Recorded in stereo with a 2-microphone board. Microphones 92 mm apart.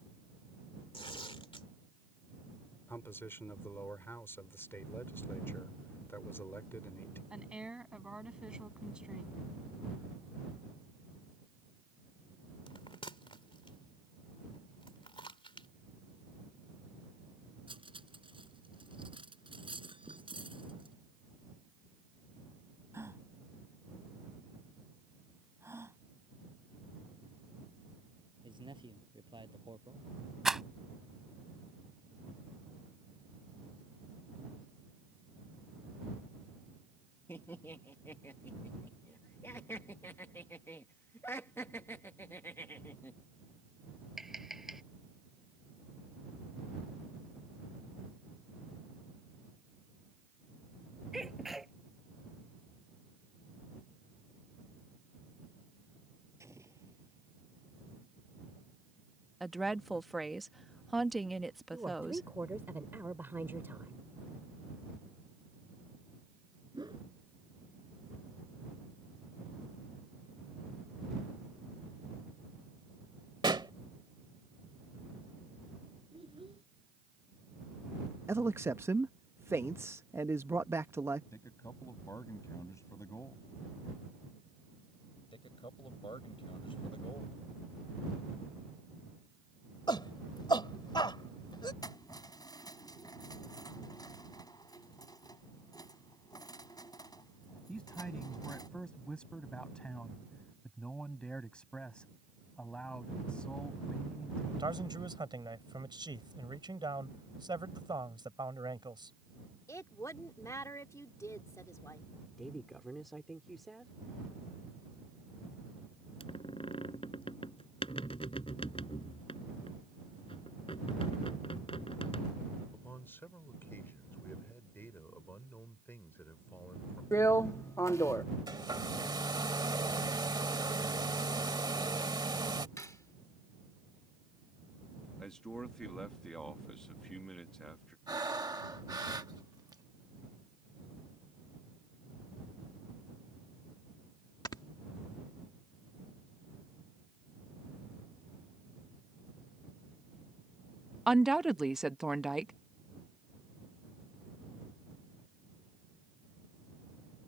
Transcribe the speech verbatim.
Composition of the lower house of the state legislature that was elected in eighteen... An air of artificial constraint. His nephew, replied the corporal. A dreadful phrase, haunting in its pathos. You are three quarters of an hour behind your time. Ethel accepts him, faints, and is brought back to life. Take a couple of bargain counters for the gold. Take a couple of bargain counters for the gold. These tidings were at first whispered about town, but no one dared express aloud soul-clinging. Tarzan drew his hunting knife from its sheath and, reaching down, severed the thongs that bound her ankles. It wouldn't matter if you did, said his wife. Daily governess, I think you said? Upon several occasions, we have had data of unknown things that have fallen from... Drill on door. As Dorothy left the office a few minutes after... Undoubtedly, said Thorndyke.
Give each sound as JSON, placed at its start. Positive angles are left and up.
{"t": 0.9, "sound": "tearing paper", "side_deg": 75}
{"t": 2.9, "sound": "a man speaking", "side_deg": 25}
{"t": 7.3, "sound": "a woman speaking", "side_deg": -10}
{"t": 12.7, "sound": "a bell", "side_deg": 70}
{"t": 17.7, "sound": "cutlery clinking", "side_deg": -70}
{"t": 22.9, "sound": "a gasp", "side_deg": -30}
{"t": 28.4, "sound": "a man speaking", "side_deg": -60}
{"t": 30.4, "sound": "a rattle", "side_deg": -5}
{"t": 37.3, "sound": "laughter", "side_deg": 25}
{"t": 44.2, "sound": "tapping", "side_deg": -5}
{"t": 51.1, "sound": "a sneeze", "side_deg": -5}
{"t": 56.4, "sound": "an explosion", "side_deg": -30}
{"t": 59.4, "sound": "a woman speaking", "side_deg": 0}
{"t": 61.7, "sound": "a woman speaking", "side_deg": -25}
{"t": 66.7, "sound": "a whoosh", "side_deg": -50}
{"t": 73.4, "sound": "a pop", "side_deg": -55}
{"t": 76.1, "sound": "a child speaking", "side_deg": -80}
{"t": 78.3, "sound": "a man speaking", "side_deg": -25}
{"t": 81.3, "sound": "a man speaking", "side_deg": 35}
{"t": 85.3, "sound": "a man speaking", "side_deg": 75}
{"t": 89.9, "sound": "a shout", "side_deg": 55}
{"t": 91.8, "sound": "keys jangling", "side_deg": 45}
{"t": 97.7, "sound": "a man speaking", "side_deg": 10}
{"t": 104.6, "sound": "a man speaking", "side_deg": -55}
{"t": 109.7, "sound": "a woman speaking", "side_deg": 35}
{"t": 112.3, "sound": "a woman speaking", "side_deg": 0}
{"t": 116.2, "sound": "a squeak", "side_deg": 85}
{"t": 122.7, "sound": "a man speaking", "side_deg": 25}
{"t": 127.1, "sound": "a drill", "side_deg": 30}
{"t": 128.5, "sound": "a hair dryer", "side_deg": -50}
{"t": 132.8, "sound": "cutlery clinking", "side_deg": 35}
{"t": 135.2, "sound": "a man speaking", "side_deg": 5}
{"t": 138.1, "sound": "breathing", "side_deg": -45}
{"t": 144.4, "sound": "snoring", "side_deg": 45}
{"t": 151.1, "sound": "a woman speaking", "side_deg": -5}